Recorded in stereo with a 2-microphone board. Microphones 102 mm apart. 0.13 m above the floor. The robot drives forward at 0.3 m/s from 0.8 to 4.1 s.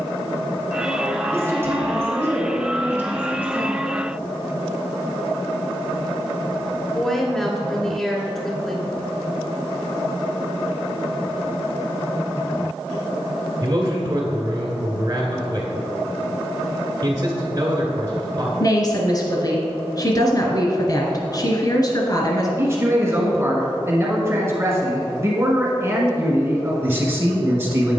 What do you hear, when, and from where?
1.3 s a woman speaking: 25° right (ahead or behind), 1.4 m; by 3.8 s 20° right (ahead or behind), 1.8 m
7.0 s a woman speaking: 5° left (ahead or behind), 1.3 m
13.6 s a man speaking: 40° right (ahead or behind), 1.4 m
18.6 s a woman speaking: 40° left (ahead or behind), 1.4 m
22.6 s a man speaking: 25° right (ahead or behind), 1.3 m
26.8 s a man speaking: 25° right (ahead or behind), 1.2 m